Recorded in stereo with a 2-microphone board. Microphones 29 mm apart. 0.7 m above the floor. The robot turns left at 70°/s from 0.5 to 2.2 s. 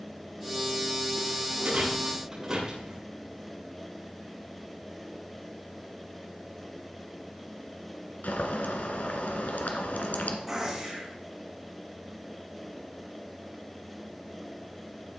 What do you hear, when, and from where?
1.6 s a rattle: 65° right (ahead or behind), 7 m; by 3.0 s 20° right (ahead or behind), 7 m
8.2 s boiling: 75° left (ahead or behind), 1.9 m
10.5 s a gunshot: 15° right (ahead or behind), 5.5 m